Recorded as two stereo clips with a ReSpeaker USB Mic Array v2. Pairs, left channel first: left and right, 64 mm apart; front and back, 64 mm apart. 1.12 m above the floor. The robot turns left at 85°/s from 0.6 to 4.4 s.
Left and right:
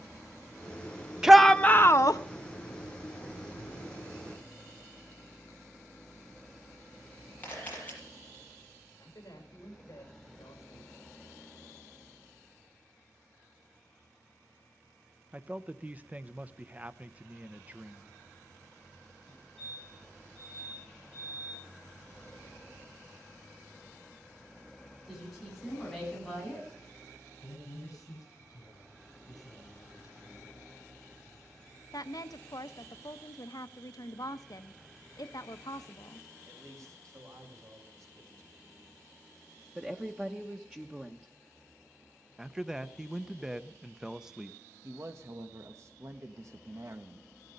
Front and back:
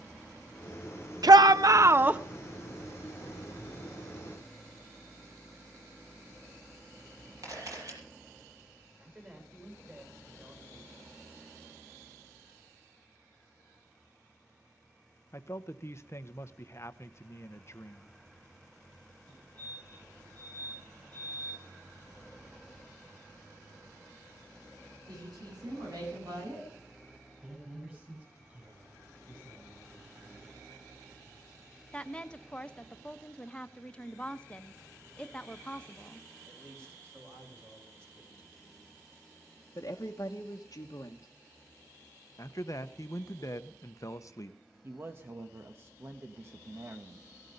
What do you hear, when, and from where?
1.2 s a shout: 170° right, 0.9 m; by 2.2 s 105° left, 0.9 m
7.4 s a camera shutter: 150° left, 6.5 m
9.0 s a man speaking: 120° left, 6 m
15.3 s a man speaking: 35° right, 0.7 m
19.3 s a fire alarm: 170° left, 6.5 m
25.1 s a woman speaking: straight behind, 9.5 m
27.4 s a man speaking: 115° left, 8 m
31.9 s a woman speaking: 75° left, 0.9 m
36.5 s a man speaking: 130° right, 7.5 m
39.8 s a woman speaking: 25° right, 1.1 m
42.4 s a man speaking: 10° right, 0.7 m
44.8 s a man speaking: 125° right, 1.0 m